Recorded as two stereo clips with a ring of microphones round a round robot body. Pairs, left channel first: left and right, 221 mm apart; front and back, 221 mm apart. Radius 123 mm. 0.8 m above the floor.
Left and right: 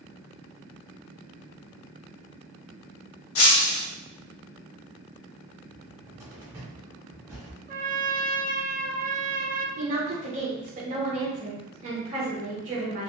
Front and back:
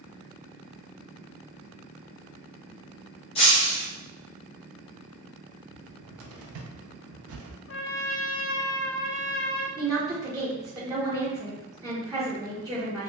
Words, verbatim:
He knocked at the gates, but no one answered, and presently, driven by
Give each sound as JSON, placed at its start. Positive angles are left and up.
{"t": 3.4, "sound": "breaking glass", "azimuth_deg": 65, "distance_m": 0.7}
{"t": 5.7, "sound": "a cupboard door", "azimuth_deg": -170, "distance_m": 0.5}
{"t": 7.7, "sound": "a trumpet", "azimuth_deg": -35, "distance_m": 0.5}
{"t": 9.8, "sound": "a woman speaking", "azimuth_deg": -120, "distance_m": 0.9}